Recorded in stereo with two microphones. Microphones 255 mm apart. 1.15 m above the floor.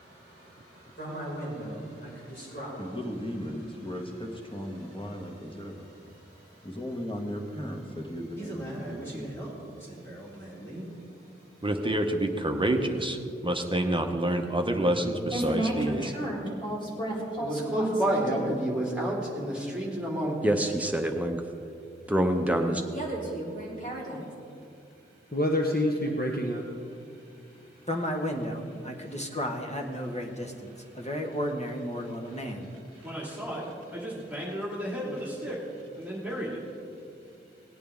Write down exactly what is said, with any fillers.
From my window, I could describe. The little demons were as headstrong and violent as ever. It was only on their parents that he had. He's a lad I wish you to help, said Beryl blandly. But if they are to be courageous, must they not learn other lessons besides these? Returned, Paul's breath pulsed. It was close by him, and he was out in the street in a moment. Yes, he said at length, throwing down his. The other two were in paradise. The weather seems to be breaking up. From my window, I could descry, at no great distance, a very ordinary mortal of a man. When I saw it, I just banged it over the head with a stick, and then buried it.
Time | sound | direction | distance
1.0 | a man speaking | 50° left (ahead or behind) | 5 m
2.8 | a man speaking | 20° left (ahead or behind) | 1.2 m
8.4 | a man speaking | 10° left (ahead or behind) | 3 m
11.6 | a man speaking | 20° right (ahead or behind) | 0.8 m
15.3 | a woman speaking | 20° left (ahead or behind) | 3 m
17.4 | a man speaking | 5° right (ahead or behind) | 2.5 m
20.4 | a man speaking | 5° right (ahead or behind) | 0.6 m
22.9 | a woman speaking | 30° left (ahead or behind) | 3 m
25.3 | a man speaking | 40° left (ahead or behind) | 0.8 m
27.9 | a man speaking | 30° left (ahead or behind) | 1.0 m
33.0 | a man speaking | 5° right (ahead or behind) | 2 m